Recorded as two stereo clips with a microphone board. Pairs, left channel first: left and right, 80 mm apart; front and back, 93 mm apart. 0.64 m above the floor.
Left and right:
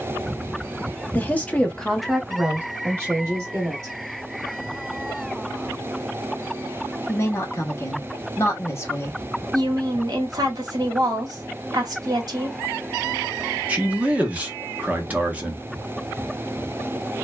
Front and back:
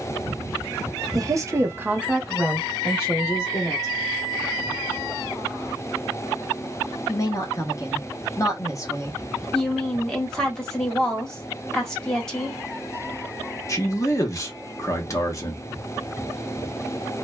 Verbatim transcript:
The history of contract rent and changes in it. You may not come again. Not in this way. You mean inside the city walls? asked Yechi. She lives, cried Tarzan.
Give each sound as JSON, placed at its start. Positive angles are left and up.
{"t": 1.1, "sound": "a woman speaking", "azimuth_deg": 150, "distance_m": 0.8}
{"t": 7.1, "sound": "a woman speaking", "azimuth_deg": 45, "distance_m": 0.9}
{"t": 9.5, "sound": "a woman speaking", "azimuth_deg": -80, "distance_m": 1.1}
{"t": 13.7, "sound": "a man speaking", "azimuth_deg": -25, "distance_m": 0.7}